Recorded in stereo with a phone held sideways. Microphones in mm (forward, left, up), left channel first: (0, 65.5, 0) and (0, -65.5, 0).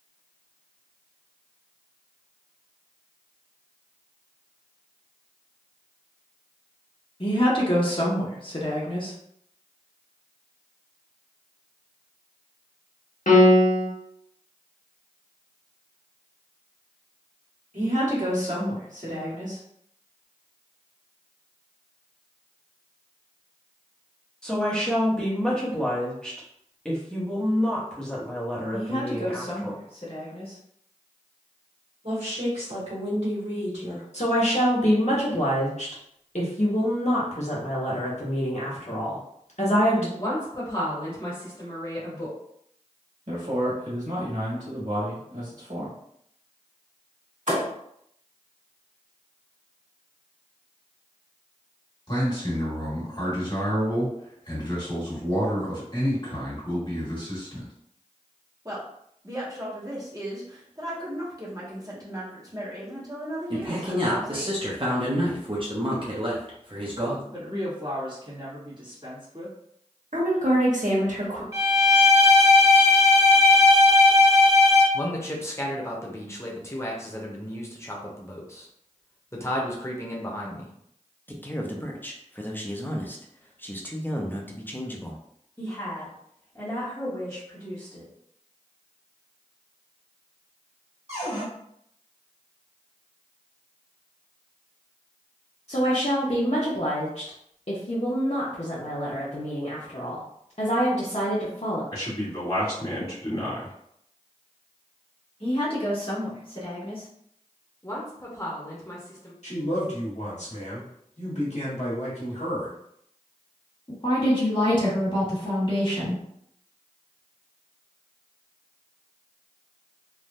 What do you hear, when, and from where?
7.2 s a woman speaking: 40° left (ahead or behind), 0.8 m
13.3 s a piano: 80° left, 0.8 m
17.7 s a woman speaking: 70° right (ahead or behind), 1.5 m
24.4 s a woman speaking: 5° left (ahead or behind), 1.0 m
28.7 s a woman speaking: 45° left (ahead or behind), 1.1 m
32.0 s a woman speaking: 55° right (ahead or behind), 1.6 m
34.1 s a woman speaking: 60° left (ahead or behind), 1.3 m
40.2 s a woman speaking: 35° left (ahead or behind), 1.7 m
43.3 s a man speaking: 65° right (ahead or behind), 1.6 m
47.5 s a thud: 70° right (ahead or behind), 1.6 m
52.1 s a man speaking: 35° left (ahead or behind), 1.7 m
58.6 s a woman speaking: 25° right (ahead or behind), 0.9 m
63.5 s a man speaking: 40° right (ahead or behind), 0.7 m
67.3 s a woman speaking: 40° right (ahead or behind), 1.7 m
70.1 s a woman speaking: 70° right (ahead or behind), 1.1 m
71.5 s a violin: 30° right (ahead or behind), 1.3 m
74.9 s a man speaking: 20° left (ahead or behind), 0.6 m
81.3 s a man speaking: 15° left (ahead or behind), 0.5 m
85.6 s a woman speaking: 20° left (ahead or behind), 1.2 m
91.1 s a cupboard door: 50° right (ahead or behind), 1.6 m
95.7 s a woman speaking: 50° left (ahead or behind), 0.7 m
101.9 s a man speaking: 50° left (ahead or behind), 1.7 m
105.4 s a woman speaking: 45° left (ahead or behind), 1.2 m
107.8 s a woman speaking: 25° left (ahead or behind), 0.6 m
109.4 s a man speaking: 60° left (ahead or behind), 1.4 m
113.9 s a woman speaking: 40° left (ahead or behind), 1.9 m